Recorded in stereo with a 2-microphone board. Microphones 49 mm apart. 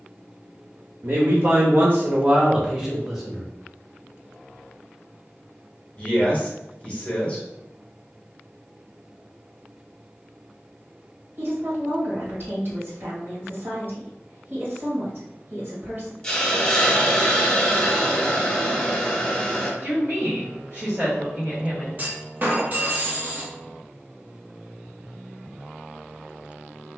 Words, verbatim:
May we find once in a while a patient listener. Yes, he says. He does not longer appertain to his family and society. He is somewhat. He is a person. Dear me, she said, looking at him and...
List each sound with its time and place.
1.0 s a man speaking: 65° right (ahead or behind), 0.7 m; by 3.5 s 5° right (ahead or behind), 1.3 m
6.0 s a man speaking: 25° left (ahead or behind), 1.2 m
11.4 s a woman speaking: 45° right (ahead or behind), 1.8 m
16.2 s a hiss: 20° left (ahead or behind), 0.8 m
19.8 s a woman speaking: 40° right (ahead or behind), 1.6 m
22.0 s a clunk: 35° right (ahead or behind), 0.8 m